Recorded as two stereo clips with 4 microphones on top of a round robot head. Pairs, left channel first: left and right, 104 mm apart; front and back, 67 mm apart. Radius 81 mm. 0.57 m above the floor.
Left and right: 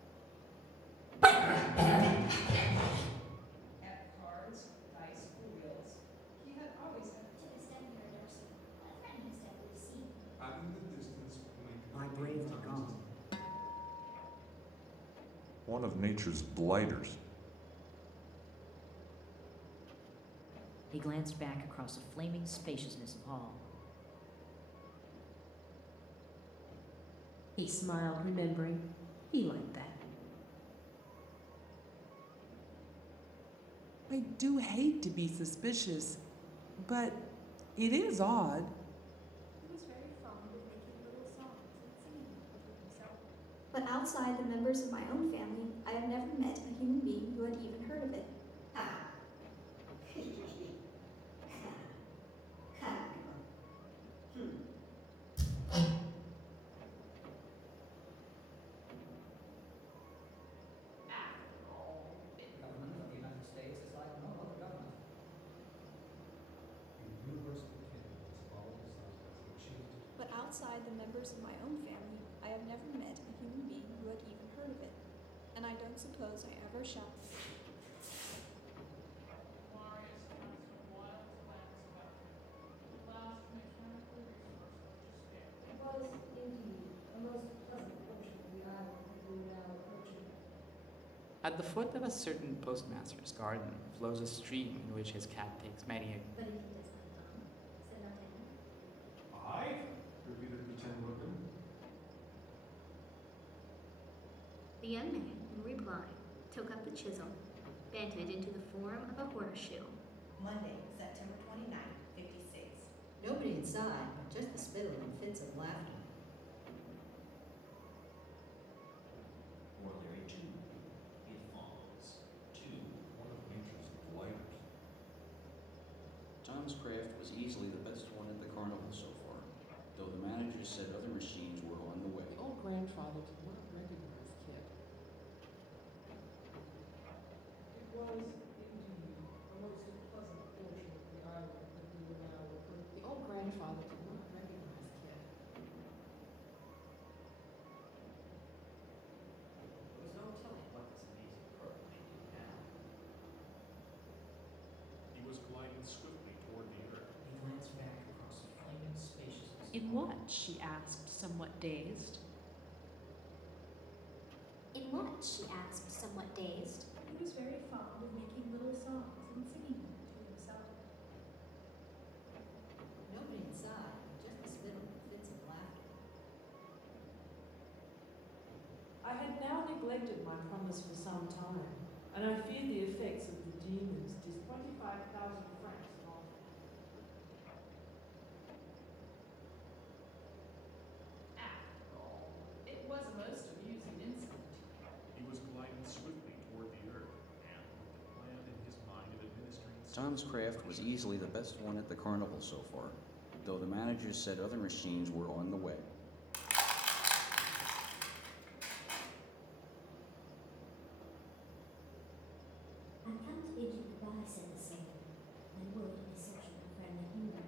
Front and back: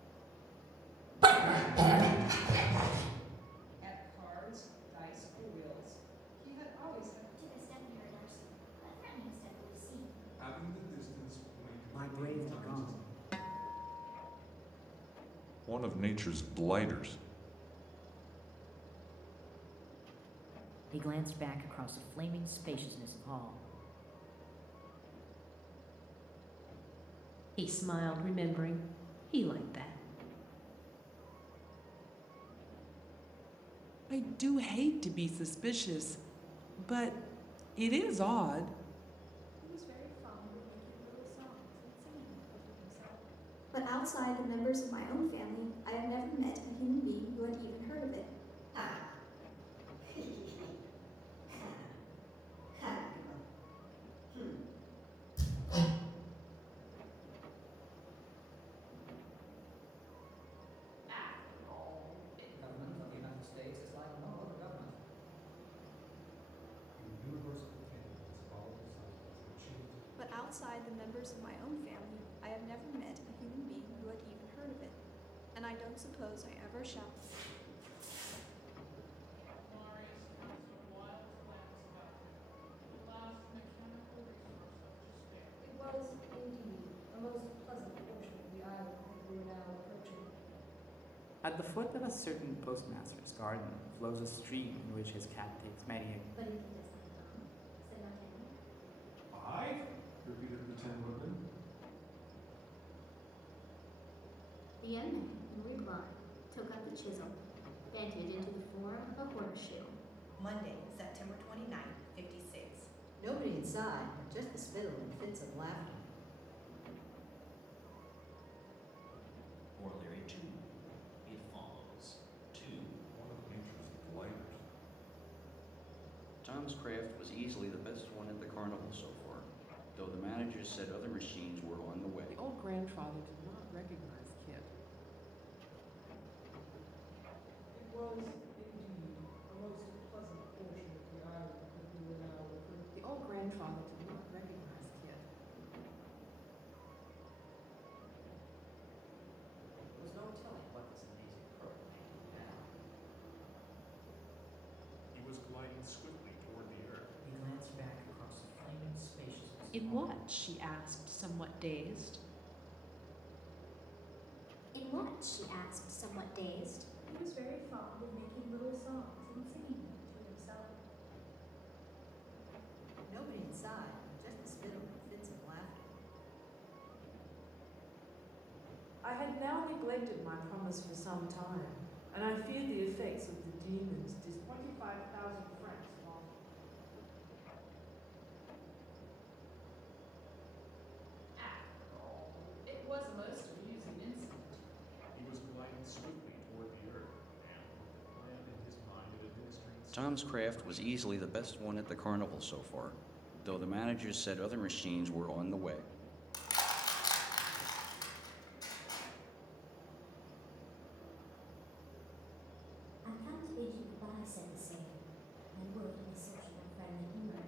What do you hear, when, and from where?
1.2 s a dog barking: 170° right, 1.4 m; by 3.0 s 130° left, 2.5 m
3.8 s a woman speaking: 155° left, 4 m
7.3 s a woman speaking: 110° left, 3.5 m
10.4 s a man speaking: 60° left, 5.5 m
11.9 s a man speaking: 30° left, 1.6 m
13.3 s a guitar: 75° left, 0.8 m
15.7 s a man speaking: 80° right, 0.6 m
20.9 s a man speaking: 165° left, 0.7 m
27.6 s a woman speaking: 65° left, 0.9 m
34.1 s a woman speaking: 90° right, 0.6 m
39.6 s a woman speaking: 155° right, 1.8 m
43.7 s a woman speaking: 35° left, 2 m
48.7 s laughter: 175° left, 5 m
55.4 s hammering: 35° left, 3 m
61.1 s a woman speaking: 155° right, 4 m
62.5 s a man speaking: 170° left, 4 m
67.0 s a man speaking: 125° left, 4.5 m
70.2 s a woman speaking: 90° right, 0.9 m
77.2 s tearing paper: 165° left, 5 m
79.6 s a woman speaking: 150° right, 5 m
85.6 s a woman speaking: 95° left, 3.5 m
91.4 s a man speaking: 10° right, 1.0 m
96.3 s a woman speaking: 150° right, 2.5 m
99.3 s a man speaking: 175° left, 5 m
104.8 s a woman speaking: 5° left, 1.7 m
110.4 s a woman speaking: 90° left, 3.5 m
113.2 s a woman speaking: 140° right, 2.0 m
119.8 s a man speaking: 90° left, 3.5 m
123.1 s a man speaking: 60° left, 2.5 m
126.4 s a man speaking: 70° left, 1.5 m
132.3 s a woman speaking: 120° left, 1.2 m
137.7 s a woman speaking: 85° left, 3 m
142.9 s a woman speaking: 140° left, 1.8 m
149.9 s a man speaking: 170° left, 3.5 m
155.1 s a man speaking: 50° left, 2 m
157.2 s a man speaking: 120° left, 3.5 m
159.7 s a woman speaking: 140° right, 0.9 m
164.7 s a woman speaking: 40° left, 2 m
167.1 s a woman speaking: 135° right, 2 m
173.1 s a woman speaking: 135° left, 1.9 m
179.0 s a woman speaking: 140° left, 2.5 m
184.5 s a woman speaking: 145° left, 1.6 m
191.4 s a woman speaking: 170° right, 3 m
195.2 s a man speaking: 30° left, 2.5 m
199.9 s a man speaking: 100° left, 0.6 m
206.3 s crushing: 15° left, 1.7 m
213.0 s a woman speaking: 145° left, 2.5 m